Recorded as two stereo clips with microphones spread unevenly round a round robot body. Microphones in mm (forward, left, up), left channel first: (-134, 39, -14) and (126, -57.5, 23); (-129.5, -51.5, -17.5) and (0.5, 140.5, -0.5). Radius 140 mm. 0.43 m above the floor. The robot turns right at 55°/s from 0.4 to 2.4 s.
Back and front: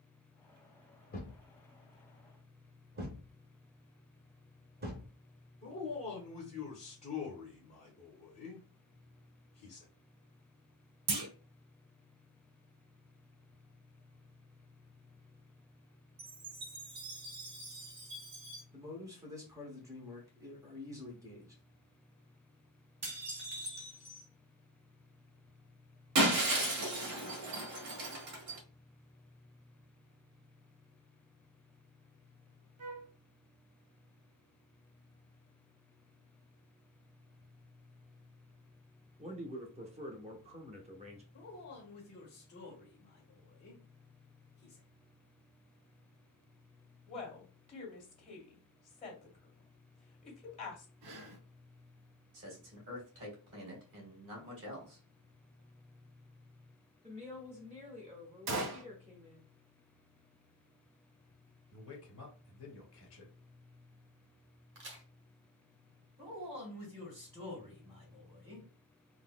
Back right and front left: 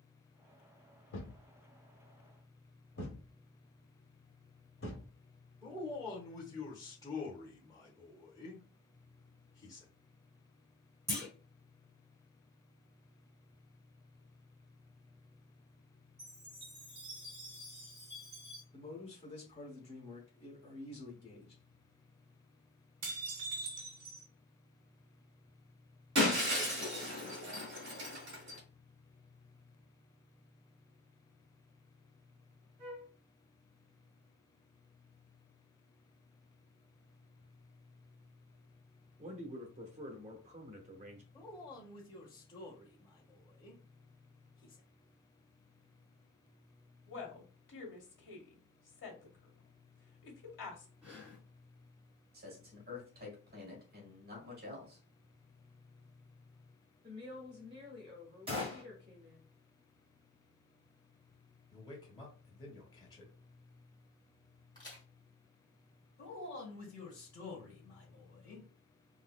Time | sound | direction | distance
1.1 | a thud | 150° right | 0.8 m
5.6 | a man speaking | straight behind | 1.1 m
11.1 | a clunk | 25° right | 0.8 m
16.2 | a chime | 15° right | 2 m
18.7 | a man speaking | 100° right | 1.0 m
23.0 | dishes clattering | 50° left | 1.0 m
26.1 | breaking glass | 5° left | 1.5 m
32.8 | a flute | 15° right | 0.8 m
39.2 | a man speaking | 35° left | 0.7 m
41.3 | a man speaking | straight behind | 1.2 m
47.1 | a woman speaking | 140° right | 1.8 m
51.0 | breathing | 25° right | 0.7 m
52.3 | a man speaking | 10° left | 1.8 m
57.0 | a woman speaking | 15° left | 1.4 m
58.5 | a gunshot | 15° right | 0.8 m
61.7 | a man speaking | 170° left | 2 m
64.8 | a crack | 60° right | 1.2 m
66.2 | a man speaking | 100° right | 1.4 m